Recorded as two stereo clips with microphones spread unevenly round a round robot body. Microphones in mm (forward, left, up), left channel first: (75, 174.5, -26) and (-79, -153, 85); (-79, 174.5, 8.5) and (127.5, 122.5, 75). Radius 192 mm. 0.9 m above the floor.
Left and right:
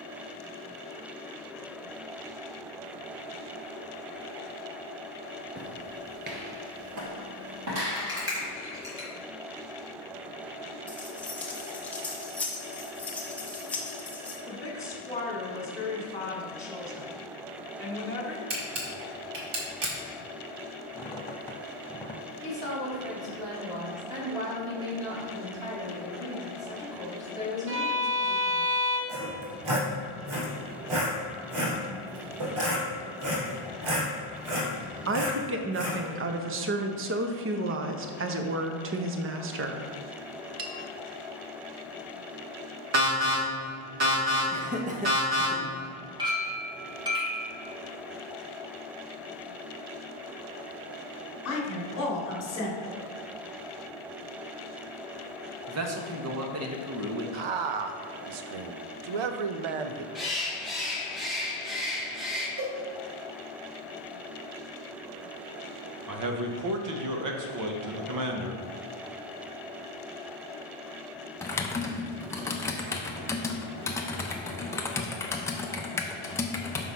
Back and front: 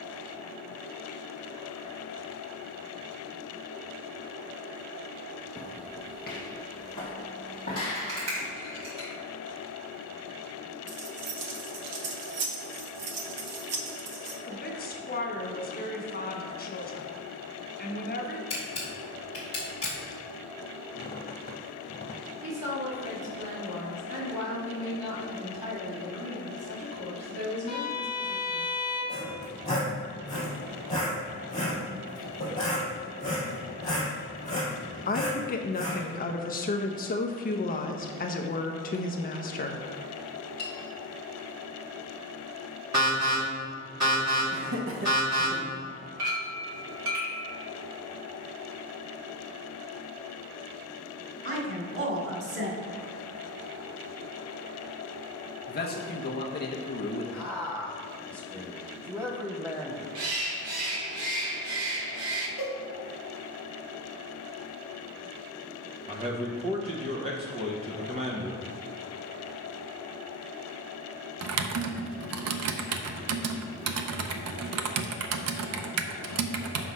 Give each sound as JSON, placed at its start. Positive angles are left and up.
{"t": 5.5, "sound": "footsteps", "azimuth_deg": -125, "distance_m": 0.8}
{"t": 7.9, "sound": "a rattle", "azimuth_deg": -35, "distance_m": 2.5}
{"t": 10.9, "sound": "keys jangling", "azimuth_deg": -20, "distance_m": 0.9}
{"t": 14.5, "sound": "a woman speaking", "azimuth_deg": 140, "distance_m": 1.9}
{"t": 18.5, "sound": "a camera shutter", "azimuth_deg": -140, "distance_m": 2.0}
{"t": 20.9, "sound": "a squeak", "azimuth_deg": 180, "distance_m": 0.7}
{"t": 22.4, "sound": "a woman speaking", "azimuth_deg": -30, "distance_m": 2.5}
{"t": 27.7, "sound": "a violin", "azimuth_deg": -140, "distance_m": 2.0}
{"t": 29.1, "sound": "sawing", "azimuth_deg": -115, "distance_m": 3.5}
{"t": 35.1, "sound": "a woman speaking", "azimuth_deg": 180, "distance_m": 0.7}
{"t": 40.6, "sound": "a bell", "azimuth_deg": -125, "distance_m": 0.5}
{"t": 42.9, "sound": "an alarm", "azimuth_deg": -95, "distance_m": 3.5}
{"t": 44.5, "sound": "laughter", "azimuth_deg": -35, "distance_m": 0.9}
{"t": 46.2, "sound": "a clink", "azimuth_deg": -35, "distance_m": 1.4}
{"t": 51.5, "sound": "a woman speaking", "azimuth_deg": 10, "distance_m": 3.0}
{"t": 55.7, "sound": "a man speaking", "azimuth_deg": -170, "distance_m": 1.0}
{"t": 57.3, "sound": "a man speaking", "azimuth_deg": -105, "distance_m": 0.7}
{"t": 60.1, "sound": "a bird", "azimuth_deg": -20, "distance_m": 1.0}
{"t": 62.6, "sound": "a cowbell", "azimuth_deg": -65, "distance_m": 3.0}
{"t": 66.1, "sound": "a man speaking", "azimuth_deg": -85, "distance_m": 1.0}
{"t": 71.4, "sound": "typing on a keyboard", "azimuth_deg": -15, "distance_m": 0.6}